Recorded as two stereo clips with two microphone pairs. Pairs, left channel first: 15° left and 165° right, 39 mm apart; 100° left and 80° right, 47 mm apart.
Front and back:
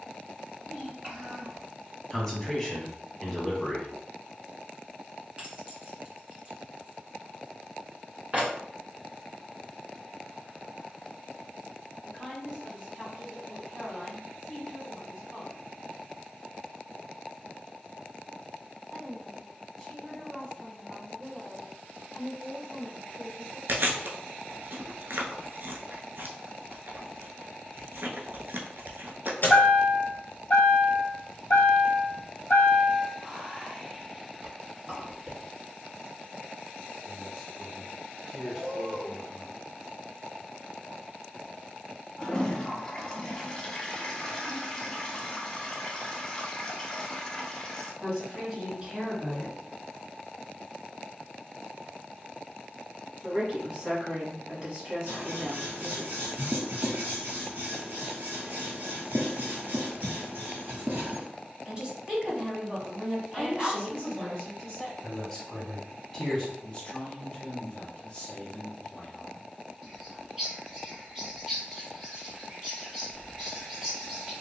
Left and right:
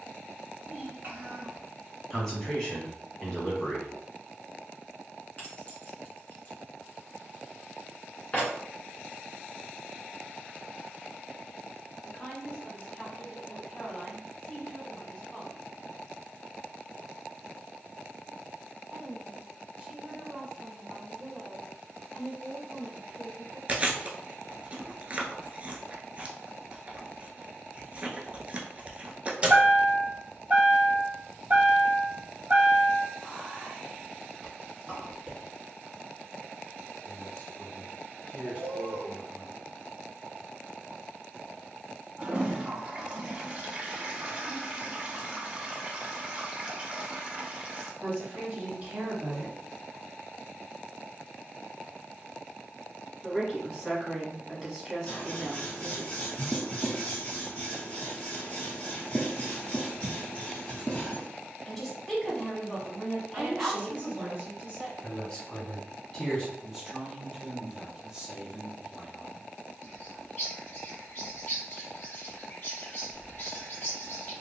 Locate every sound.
0.6 s a child speaking: 130° right, 1.4 m
2.1 s a man speaking: 75° left, 1.4 m
5.4 s keys jangling: 145° left, 1.3 m
12.0 s a woman speaking: 160° left, 1.1 m
18.9 s a woman speaking: 55° right, 1.2 m
23.7 s chewing: 140° right, 0.5 m
29.4 s a chime: 20° right, 0.7 m
33.2 s whispering: 135° right, 1.5 m
37.0 s a man speaking: 110° left, 1.2 m
38.5 s a bird: 55° right, 0.8 m
42.2 s a toilet flushing: 40° right, 0.7 m
48.0 s a woman speaking: 110° right, 1.4 m
53.2 s a woman speaking: 145° right, 1.2 m
55.1 s scissors: 160° left, 1.0 m
61.6 s a woman speaking: straight behind, 1.0 m
63.3 s a woman speaking: 55° right, 1.6 m
65.0 s a man speaking: 85° left, 1.6 m
66.6 s a man speaking: 20° right, 1.6 m
69.8 s a bird: 130° left, 1.8 m